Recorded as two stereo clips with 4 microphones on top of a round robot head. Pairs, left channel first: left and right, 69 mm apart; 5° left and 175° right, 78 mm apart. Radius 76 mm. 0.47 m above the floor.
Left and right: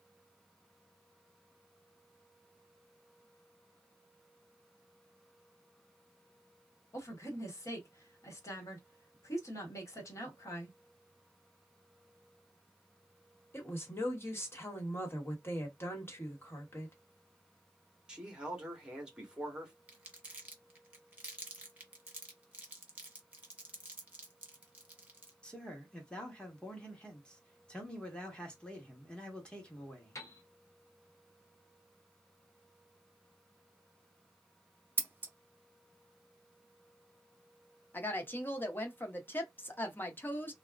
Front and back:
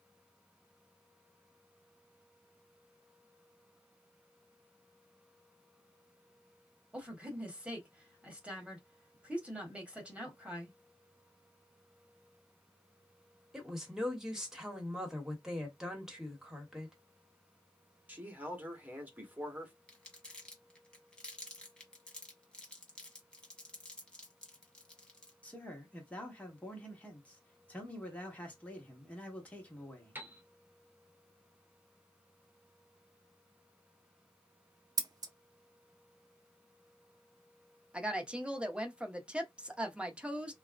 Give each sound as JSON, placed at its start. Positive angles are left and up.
{"t": 6.9, "sound": "a woman speaking", "azimuth_deg": 115, "distance_m": 1.3}
{"t": 13.5, "sound": "a woman speaking", "azimuth_deg": 105, "distance_m": 1.4}
{"t": 18.1, "sound": "a man speaking", "azimuth_deg": -145, "distance_m": 1.2}
{"t": 19.9, "sound": "crumpling", "azimuth_deg": -55, "distance_m": 1.4}
{"t": 25.4, "sound": "a man speaking", "azimuth_deg": 45, "distance_m": 1.4}
{"t": 30.1, "sound": "a piano", "azimuth_deg": 125, "distance_m": 1.0}
{"t": 35.0, "sound": "scissors", "azimuth_deg": -150, "distance_m": 0.6}
{"t": 37.9, "sound": "a woman speaking", "azimuth_deg": 120, "distance_m": 0.8}